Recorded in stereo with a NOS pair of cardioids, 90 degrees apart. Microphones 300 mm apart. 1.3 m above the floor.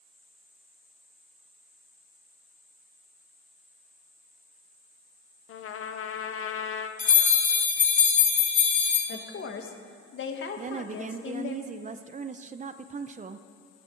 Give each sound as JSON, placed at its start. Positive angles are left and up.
{"t": 5.5, "sound": "a trumpet", "azimuth_deg": 50, "distance_m": 0.9}
{"t": 7.0, "sound": "a bell", "azimuth_deg": 25, "distance_m": 2.0}
{"t": 9.1, "sound": "a woman speaking", "azimuth_deg": 45, "distance_m": 1.5}
{"t": 10.6, "sound": "a woman speaking", "azimuth_deg": -25, "distance_m": 0.5}